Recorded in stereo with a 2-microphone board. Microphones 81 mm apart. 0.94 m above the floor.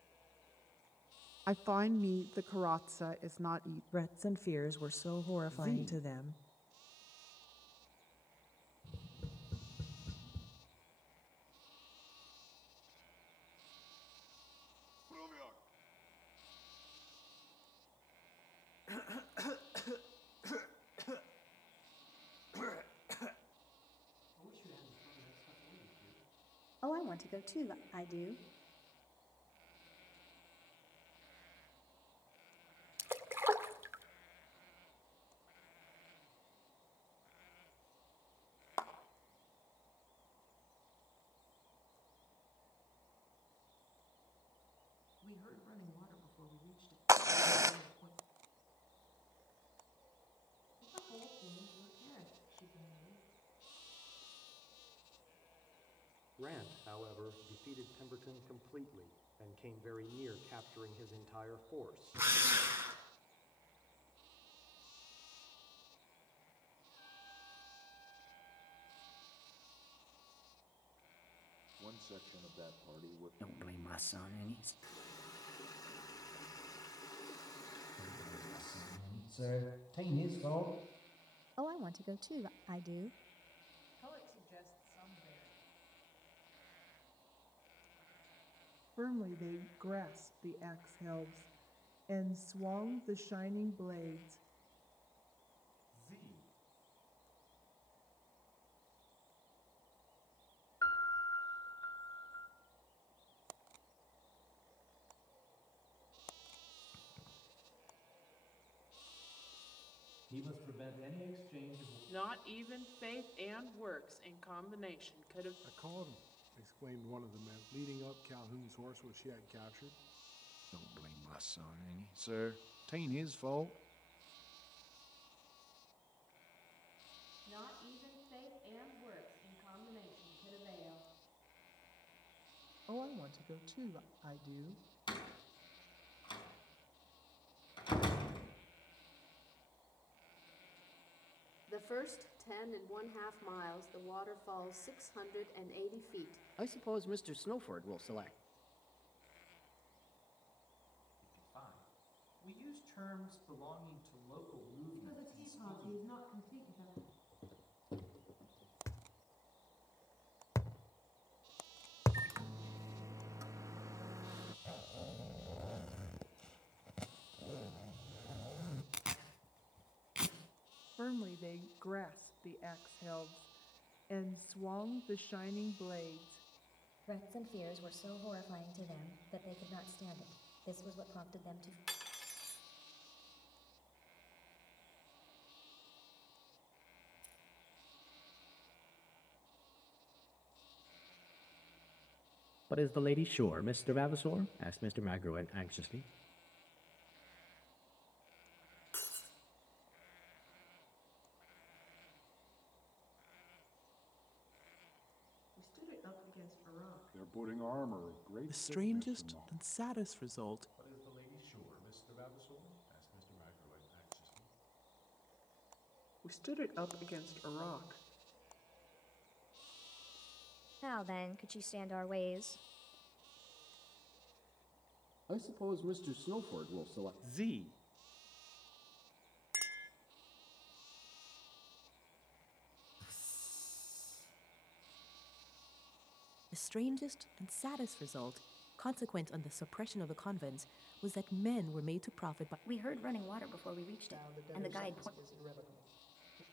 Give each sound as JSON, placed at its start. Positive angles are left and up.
{"t": 1.5, "sound": "a woman speaking", "side_deg": -35, "distance_m": 0.5}
{"t": 3.9, "sound": "a woman speaking", "side_deg": 35, "distance_m": 0.7}
{"t": 5.5, "sound": "a man speaking", "side_deg": 35, "distance_m": 0.9}
{"t": 8.8, "sound": "tapping", "side_deg": 40, "distance_m": 2.5}
{"t": 15.1, "sound": "a man speaking", "side_deg": -10, "distance_m": 1.6}
{"t": 18.9, "sound": "a cough", "side_deg": 40, "distance_m": 1.2}
{"t": 24.4, "sound": "a man speaking", "side_deg": 65, "distance_m": 8.5}
{"t": 26.8, "sound": "a woman speaking", "side_deg": 35, "distance_m": 1.8}
{"t": 33.0, "sound": "a splash", "side_deg": -30, "distance_m": 1.6}
{"t": 38.8, "sound": "a clap", "side_deg": 40, "distance_m": 1.6}
{"t": 45.2, "sound": "a woman speaking", "side_deg": 75, "distance_m": 7.0}
{"t": 47.1, "sound": "a crack", "side_deg": -40, "distance_m": 1.2}
{"t": 50.8, "sound": "a woman speaking", "side_deg": 55, "distance_m": 8.0}
{"t": 56.4, "sound": "a man speaking", "side_deg": -10, "distance_m": 2.5}
{"t": 62.1, "sound": "a drill", "side_deg": -25, "distance_m": 6.0}
{"t": 66.9, "sound": "a trumpet", "side_deg": 85, "distance_m": 9.5}
{"t": 71.8, "sound": "a man speaking", "side_deg": -75, "distance_m": 1.7}
{"t": 73.4, "sound": "a man speaking", "side_deg": 25, "distance_m": 1.3}
{"t": 74.8, "sound": "a running tap", "side_deg": 50, "distance_m": 1.8}
{"t": 78.0, "sound": "a man speaking", "side_deg": 80, "distance_m": 5.0}
{"t": 81.6, "sound": "a woman speaking", "side_deg": -55, "distance_m": 0.5}
{"t": 84.0, "sound": "a woman speaking", "side_deg": 30, "distance_m": 6.0}
{"t": 89.0, "sound": "a woman speaking", "side_deg": -35, "distance_m": 1.1}
{"t": 95.9, "sound": "a man speaking", "side_deg": 30, "distance_m": 6.0}
{"t": 100.8, "sound": "a piano", "side_deg": 40, "distance_m": 3.5}
{"t": 106.9, "sound": "keys jangling", "side_deg": 25, "distance_m": 3.0}
{"t": 110.3, "sound": "a man speaking", "side_deg": 5, "distance_m": 6.0}
{"t": 112.1, "sound": "a woman speaking", "side_deg": 5, "distance_m": 2.0}
{"t": 115.6, "sound": "a man speaking", "side_deg": -40, "distance_m": 1.0}
{"t": 120.7, "sound": "a man speaking", "side_deg": -10, "distance_m": 0.6}
{"t": 127.5, "sound": "a woman speaking", "side_deg": -10, "distance_m": 6.0}
{"t": 132.9, "sound": "a woman speaking", "side_deg": -65, "distance_m": 1.6}
{"t": 135.1, "sound": "a door slam", "side_deg": 75, "distance_m": 5.0}
{"t": 141.7, "sound": "a woman speaking", "side_deg": 40, "distance_m": 2.5}
{"t": 146.6, "sound": "a man speaking", "side_deg": 10, "distance_m": 1.0}
{"t": 151.2, "sound": "a man speaking", "side_deg": 60, "distance_m": 8.0}
{"t": 154.9, "sound": "a woman speaking", "side_deg": 70, "distance_m": 9.0}
{"t": 157.0, "sound": "footsteps", "side_deg": 55, "distance_m": 1.8}
{"t": 158.9, "sound": "a thud", "side_deg": 40, "distance_m": 0.8}
{"t": 162.1, "sound": "a microwave", "side_deg": -40, "distance_m": 0.5}
{"t": 164.7, "sound": "a zipper", "side_deg": 10, "distance_m": 0.9}
{"t": 168.9, "sound": "tearing paper", "side_deg": -10, "distance_m": 1.8}
{"t": 171.0, "sound": "a woman speaking", "side_deg": 20, "distance_m": 1.0}
{"t": 177.1, "sound": "a woman speaking", "side_deg": 50, "distance_m": 3.5}
{"t": 181.9, "sound": "cutlery clinking", "side_deg": 0, "distance_m": 1.8}
{"t": 187.1, "sound": "scissors", "side_deg": 65, "distance_m": 8.5}
{"t": 192.7, "sound": "a man speaking", "side_deg": 20, "distance_m": 0.6}
{"t": 198.9, "sound": "breaking glass", "side_deg": 30, "distance_m": 4.0}
{"t": 205.6, "sound": "a woman speaking", "side_deg": 50, "distance_m": 9.5}
{"t": 207.1, "sound": "a man speaking", "side_deg": 10, "distance_m": 1.5}
{"t": 208.5, "sound": "a woman speaking", "side_deg": 0, "distance_m": 0.6}
{"t": 210.8, "sound": "a man speaking", "side_deg": 60, "distance_m": 6.5}
{"t": 216.2, "sound": "a woman speaking", "side_deg": 35, "distance_m": 2.0}
{"t": 220.8, "sound": "a woman speaking", "side_deg": 10, "distance_m": 0.8}
{"t": 225.3, "sound": "a man speaking", "side_deg": -75, "distance_m": 1.4}
{"t": 227.2, "sound": "a man speaking", "side_deg": -10, "distance_m": 0.8}
{"t": 229.5, "sound": "a clink", "side_deg": -35, "distance_m": 1.5}
{"t": 233.0, "sound": "a hiss", "side_deg": 60, "distance_m": 4.0}
{"t": 236.5, "sound": "a woman speaking", "side_deg": 0, "distance_m": 0.6}
{"t": 242.7, "sound": "a woman speaking", "side_deg": 20, "distance_m": 1.7}
{"t": 244.1, "sound": "a man speaking", "side_deg": -55, "distance_m": 5.0}